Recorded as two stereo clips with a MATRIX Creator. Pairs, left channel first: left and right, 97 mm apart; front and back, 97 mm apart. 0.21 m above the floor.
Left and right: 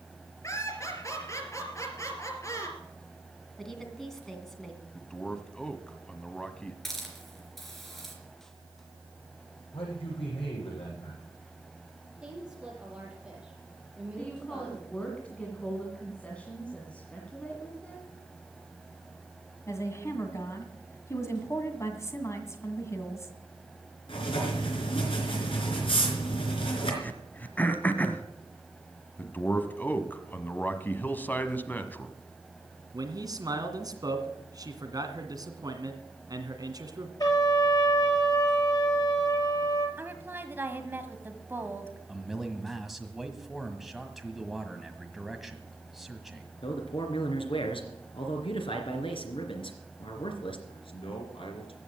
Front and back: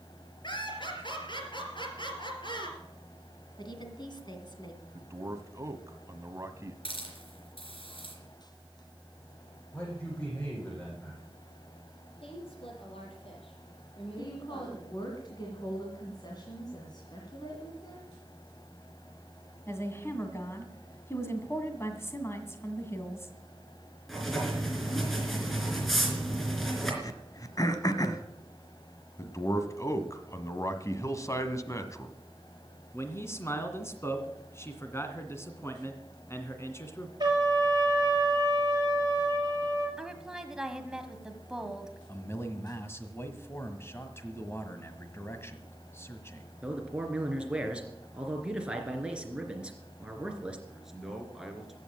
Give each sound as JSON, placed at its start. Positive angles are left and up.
{"t": 0.4, "sound": "laughter", "azimuth_deg": 30, "distance_m": 3.5}
{"t": 3.6, "sound": "a woman speaking", "azimuth_deg": 5, "distance_m": 2.5}
{"t": 4.9, "sound": "a man speaking", "azimuth_deg": 165, "distance_m": 1.1}
{"t": 6.8, "sound": "a hiss", "azimuth_deg": 0, "distance_m": 3.5}
{"t": 9.7, "sound": "a man speaking", "azimuth_deg": 75, "distance_m": 8.5}
{"t": 12.2, "sound": "a woman speaking", "azimuth_deg": -10, "distance_m": 5.5}
{"t": 14.2, "sound": "a woman speaking", "azimuth_deg": 15, "distance_m": 1.9}
{"t": 19.7, "sound": "a woman speaking", "azimuth_deg": 45, "distance_m": 2.0}
{"t": 24.1, "sound": "writing", "azimuth_deg": 90, "distance_m": 3.5}
{"t": 27.0, "sound": "throat clearing", "azimuth_deg": 25, "distance_m": 1.0}
{"t": 29.2, "sound": "a man speaking", "azimuth_deg": 30, "distance_m": 1.2}
{"t": 32.9, "sound": "a man speaking", "azimuth_deg": -55, "distance_m": 2.0}
{"t": 37.2, "sound": "a trumpet", "azimuth_deg": 135, "distance_m": 2.5}
{"t": 40.0, "sound": "a woman speaking", "azimuth_deg": -105, "distance_m": 1.5}
{"t": 42.1, "sound": "a man speaking", "azimuth_deg": -5, "distance_m": 1.5}
{"t": 46.6, "sound": "a man speaking", "azimuth_deg": 100, "distance_m": 2.5}
{"t": 50.7, "sound": "a man speaking", "azimuth_deg": 95, "distance_m": 2.5}